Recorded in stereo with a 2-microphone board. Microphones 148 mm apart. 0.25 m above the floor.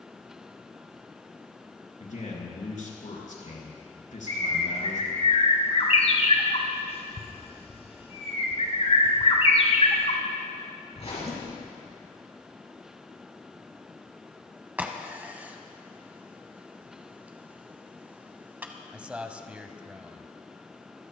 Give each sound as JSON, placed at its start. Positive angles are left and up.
{"t": 2.0, "sound": "a man speaking", "side_deg": 55, "distance_m": 4.5}
{"t": 4.3, "sound": "a bird", "side_deg": 45, "distance_m": 2.0}
{"t": 10.9, "sound": "a zipper", "side_deg": 45, "distance_m": 5.0}
{"t": 14.8, "sound": "a crack", "side_deg": -10, "distance_m": 1.2}
{"t": 18.9, "sound": "a man speaking", "side_deg": -10, "distance_m": 1.1}